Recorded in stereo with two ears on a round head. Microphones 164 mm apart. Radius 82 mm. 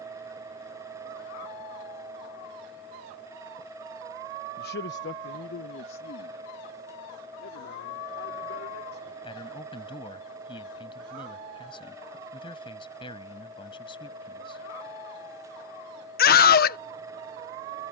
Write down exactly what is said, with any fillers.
You should have stuck the needle in your sleeve. Never mind. I'll do better next time. At an open door, he had painted Lilith passing, with her face buried in a bunch of sweet peas.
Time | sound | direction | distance
4.6 | a man speaking | 55° left (ahead or behind) | ?
9.2 | a man speaking | 30° left (ahead or behind) | ?
16.2 | a scream | 55° left (ahead or behind) | ?